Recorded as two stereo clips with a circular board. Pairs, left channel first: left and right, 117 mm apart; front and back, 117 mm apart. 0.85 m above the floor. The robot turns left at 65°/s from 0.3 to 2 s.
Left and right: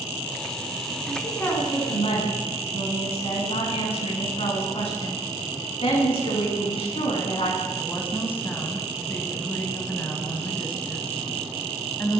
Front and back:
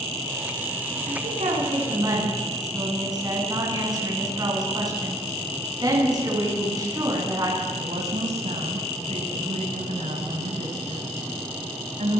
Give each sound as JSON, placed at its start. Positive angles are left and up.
{"t": 1.1, "sound": "a woman speaking", "azimuth_deg": -175, "distance_m": 10.0}
{"t": 7.8, "sound": "a woman speaking", "azimuth_deg": 165, "distance_m": 6.5}